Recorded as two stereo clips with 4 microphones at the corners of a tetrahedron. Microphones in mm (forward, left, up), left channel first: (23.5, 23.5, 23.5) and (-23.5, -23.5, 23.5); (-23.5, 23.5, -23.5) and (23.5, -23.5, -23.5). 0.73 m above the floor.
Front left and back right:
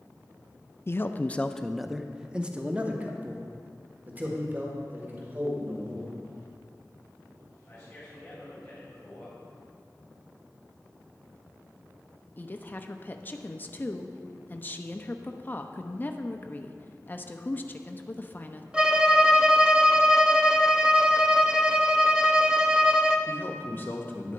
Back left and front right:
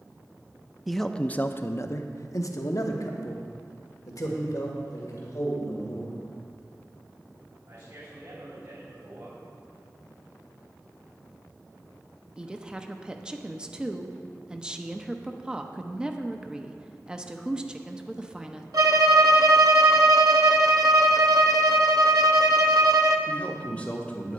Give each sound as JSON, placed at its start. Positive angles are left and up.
{"t": 0.9, "sound": "a man speaking", "azimuth_deg": 40, "distance_m": 0.5}
{"t": 7.7, "sound": "a man speaking", "azimuth_deg": -30, "distance_m": 4.0}
{"t": 12.4, "sound": "a woman speaking", "azimuth_deg": 15, "distance_m": 0.7}
{"t": 18.7, "sound": "a violin", "azimuth_deg": -60, "distance_m": 0.8}
{"t": 23.3, "sound": "a man speaking", "azimuth_deg": 80, "distance_m": 1.2}